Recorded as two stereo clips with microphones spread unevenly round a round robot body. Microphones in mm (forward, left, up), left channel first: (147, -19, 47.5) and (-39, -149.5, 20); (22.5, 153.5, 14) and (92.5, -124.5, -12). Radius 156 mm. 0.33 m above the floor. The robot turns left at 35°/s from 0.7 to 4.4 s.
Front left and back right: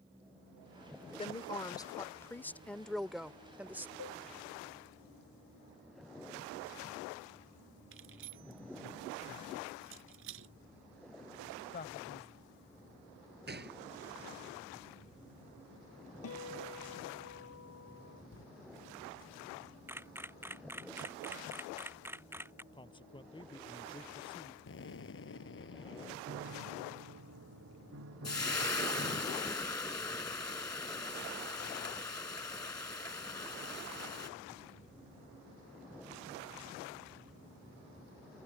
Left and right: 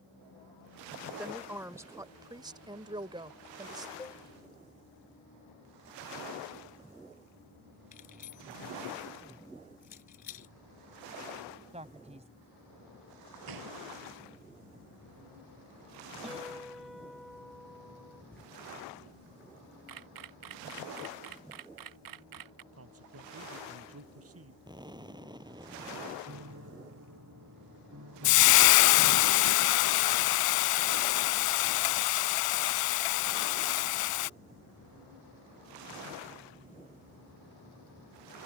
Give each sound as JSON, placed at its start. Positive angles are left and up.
{"t": 1.2, "sound": "a woman speaking", "azimuth_deg": -10}
{"t": 4.0, "sound": "a cowbell", "azimuth_deg": 30}
{"t": 7.9, "sound": "keys jangling", "azimuth_deg": 170}
{"t": 11.7, "sound": "a man speaking", "azimuth_deg": -10}
{"t": 13.5, "sound": "a gunshot", "azimuth_deg": -100}
{"t": 16.2, "sound": "a guitar", "azimuth_deg": 15}
{"t": 18.3, "sound": "writing", "azimuth_deg": 20}
{"t": 19.9, "sound": "a camera shutter", "azimuth_deg": -65}
{"t": 22.7, "sound": "a man speaking", "azimuth_deg": -35}
{"t": 24.7, "sound": "an explosion", "azimuth_deg": 0}
{"t": 26.3, "sound": "a piano", "azimuth_deg": -125}
{"t": 28.2, "sound": "frying", "azimuth_deg": 115}